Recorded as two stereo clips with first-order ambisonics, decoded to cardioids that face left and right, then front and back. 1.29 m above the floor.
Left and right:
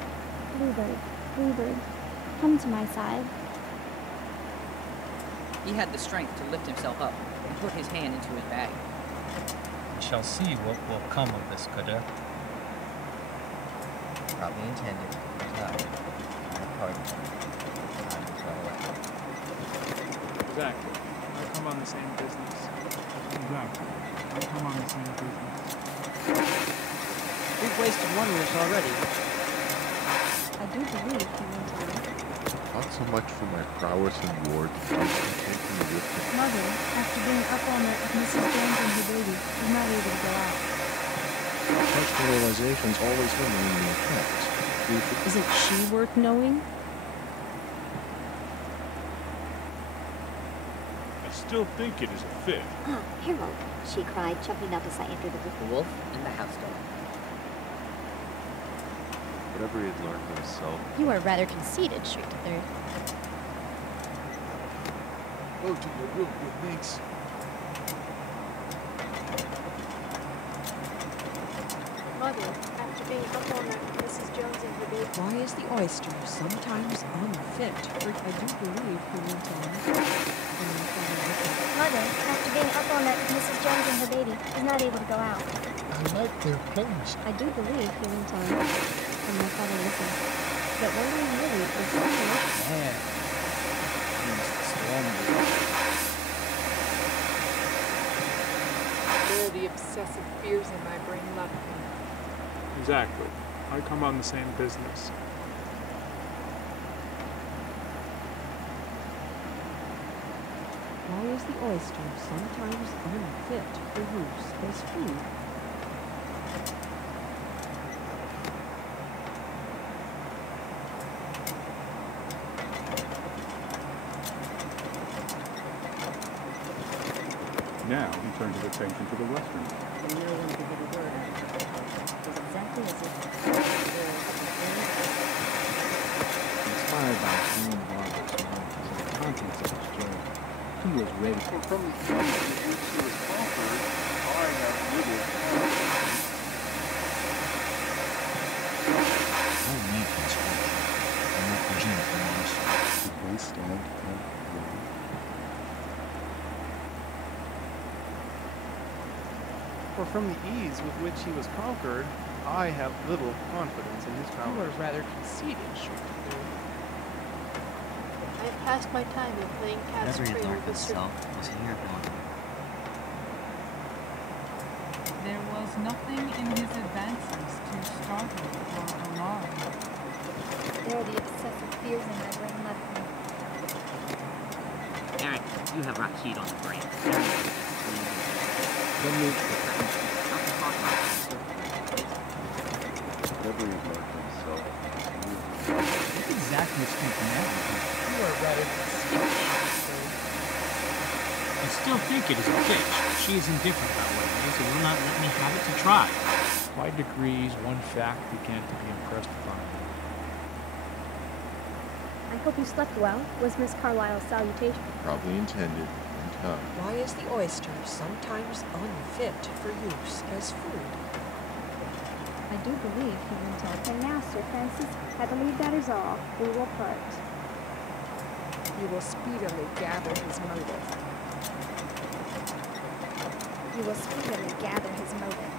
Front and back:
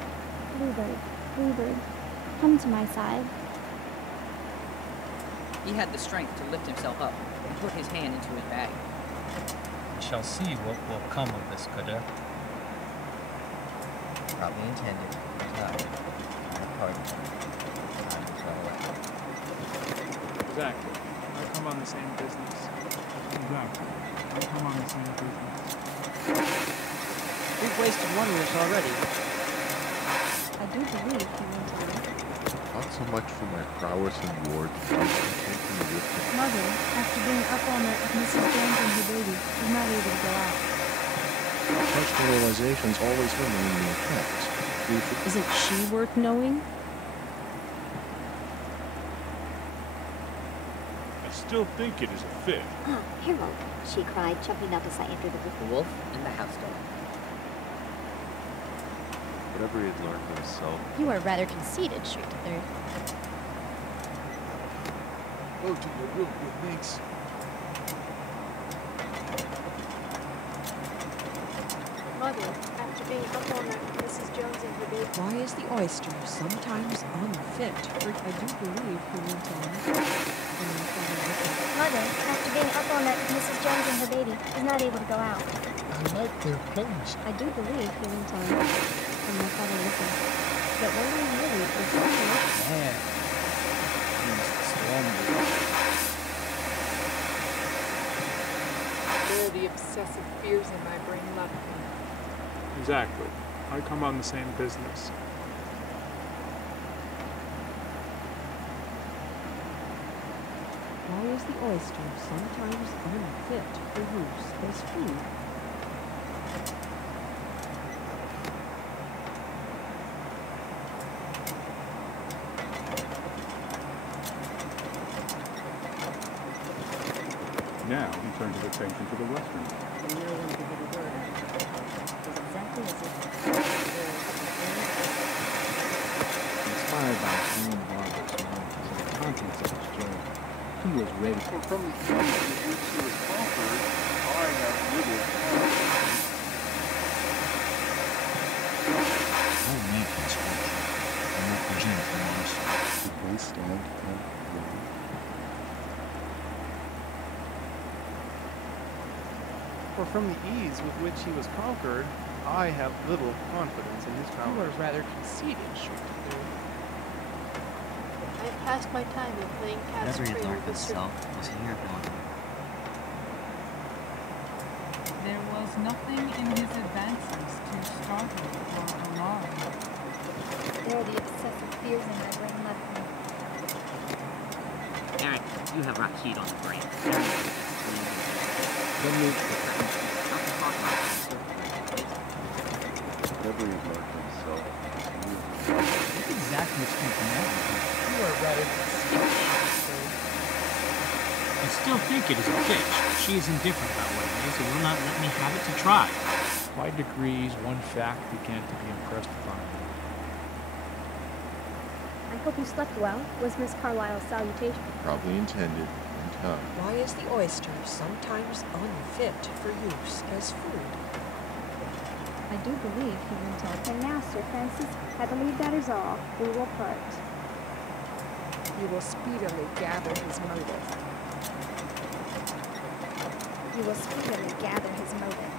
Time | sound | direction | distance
0.5 | a woman speaking | 115° right | ?
5.7 | a man speaking | 40° right | ?
9.9 | a man speaking | 95° right | ?
14.2 | a man speaking | 5° right | ?
20.4 | a woman speaking | 55° left | ?
23.4 | a woman speaking | 10° right | ?
27.6 | a man speaking | 140° left | ?
30.6 | a woman speaking | 165° right | ?
32.7 | a man speaking | 70° right | ?
36.3 | a woman speaking | 95° left | ?
41.9 | a man speaking | 135° left | ?
45.2 | a woman speaking | 75° left | ?
51.2 | a man speaking | 135° left | ?
52.8 | a woman speaking | straight ahead | ?
55.6 | a man speaking | 45° left | ?
59.5 | a man speaking | 5° right | ?
61.0 | a woman speaking | 110° right | ?
65.6 | a man speaking | 140° right | ?
72.2 | a woman speaking | 55° left | ?
75.2 | a woman speaking | 115° left | ?
78.2 | a woman speaking | 105° left | ?
81.7 | a woman speaking | 55° left | ?
85.9 | a man speaking | 60° right | ?
87.2 | a woman speaking | 55° right | ?
92.5 | a man speaking | 40° left | ?
99.2 | a woman speaking | 15° right | ?
102.7 | a woman speaking | 80° left | ?
111.1 | a woman speaking | 30° right | ?
127.8 | a man speaking | 50° right | ?
130.0 | a woman speaking | 95° right | ?
136.7 | a man speaking | 55° left | ?
141.5 | a man speaking | 80° left | ?
149.6 | a man speaking | 15° left | ?
153.0 | a man speaking | 145° left | ?
160.0 | a man speaking | 160° right | ?
164.4 | a woman speaking | 155° left | ?
168.4 | a woman speaking | 115° right | ?
170.0 | a man speaking | 65° left | ?
175.2 | a woman speaking | 5° right | ?
180.8 | a woman speaking | straight ahead | ?
185.2 | a man speaking | 15° left | ?
193.4 | a man speaking | 140° left | ?
196.1 | a man speaking | 95° right | ?
198.1 | a woman speaking | 60° left | ?
201.6 | a man speaking | 50° left | ?
206.8 | a man speaking | 65° left | ?
212.3 | a woman speaking | 95° right | ?
214.9 | a man speaking | 145° left | ?
216.8 | a woman speaking | 10° left | ?
222.5 | a woman speaking | 120° left | ?
223.9 | a woman speaking | 60° left | ?
228.8 | a woman speaking | 145° left | ?
233.7 | a woman speaking | 5° right | ?